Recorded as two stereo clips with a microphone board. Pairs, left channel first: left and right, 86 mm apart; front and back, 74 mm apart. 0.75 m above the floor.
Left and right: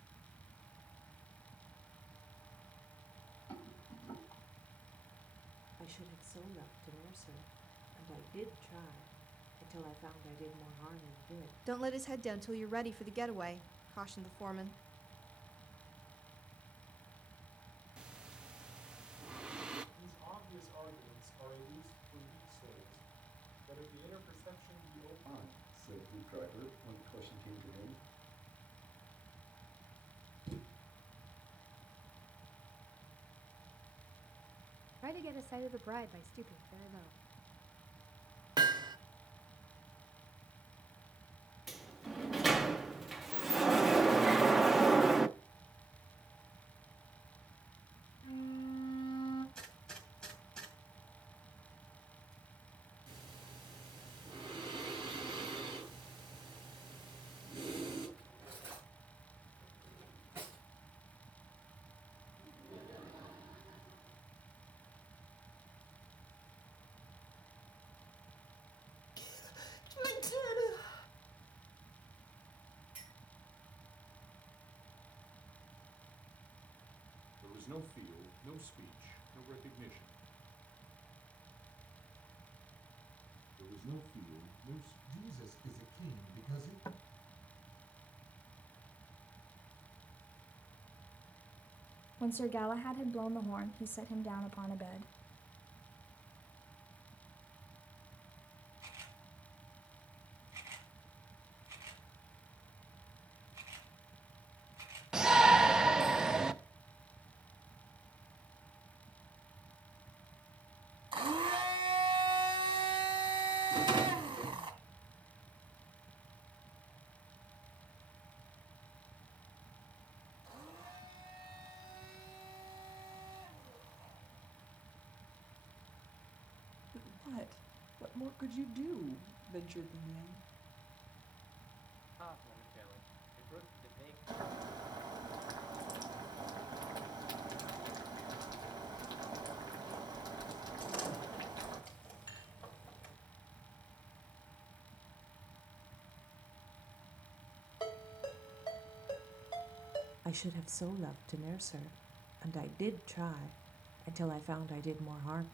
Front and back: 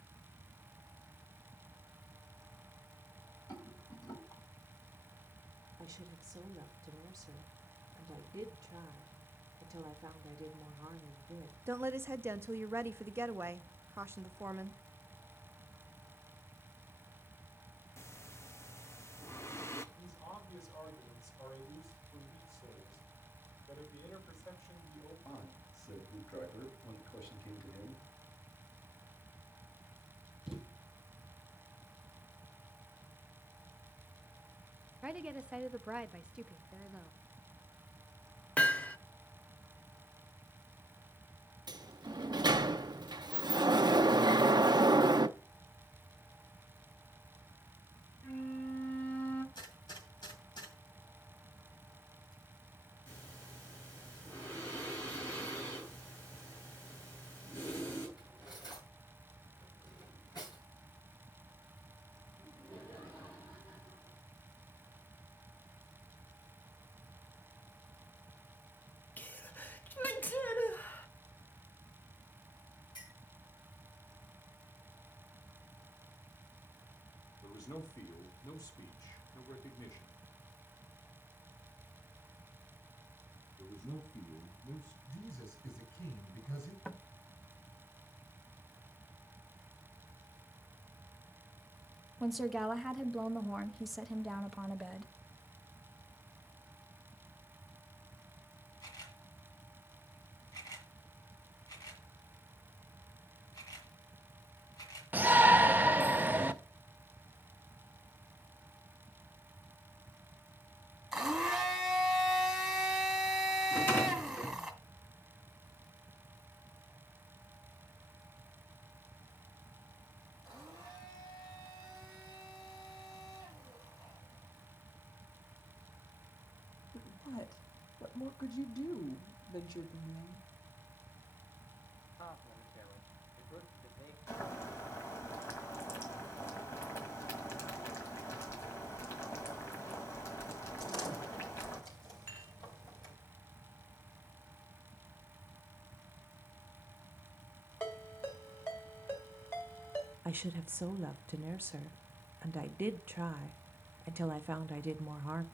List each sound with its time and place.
3.5 s a rattle: 30° left, 2 m
5.8 s a woman speaking: 170° right, 1.1 m
11.7 s a woman speaking: straight behind, 0.5 m
18.0 s breathing: 15° right, 0.6 m
19.9 s a man speaking: 45° right, 3.5 m
25.2 s a man speaking: 45° right, 4 m
30.5 s a thud: 100° right, 1.8 m
35.0 s a woman speaking: 110° right, 0.6 m
38.6 s hammering: 70° right, 0.7 m
41.7 s a sliding door: 175° right, 0.5 m
48.2 s a flute: 70° left, 0.8 m
49.5 s a gunshot: 10° left, 2.5 m
53.1 s breathing: 55° right, 6.5 m
58.2 s cutlery clinking: 25° right, 5 m
62.4 s laughter: 40° right, 6.5 m
69.2 s a sneeze: 60° left, 0.8 m
73.0 s a clink: 15° right, 5 m
77.4 s a man speaking: 25° right, 2 m
83.6 s a man speaking: 65° right, 5.5 m
85.1 s a man speaking: 55° left, 3 m
86.8 s knocking: 80° left, 0.5 m
92.2 s a woman speaking: 95° left, 0.8 m
98.8 s a camera shutter: 35° right, 1.8 m
105.1 s a shout: 160° right, 0.6 m
111.1 s a blender: 95° right, 1.8 m
113.7 s a rattle: 60° right, 2.5 m
120.4 s a blender: 35° right, 4.5 m
126.9 s a woman speaking: 5° right, 1.1 m
132.2 s a man speaking: 5° left, 1.2 m
134.3 s boiling: 50° right, 1.9 m
140.8 s a door slam: 20° left, 3.5 m
142.3 s dishes clattering: 55° left, 3.5 m
147.8 s a ringtone: 55° left, 2 m
150.2 s a woman speaking: 130° right, 0.5 m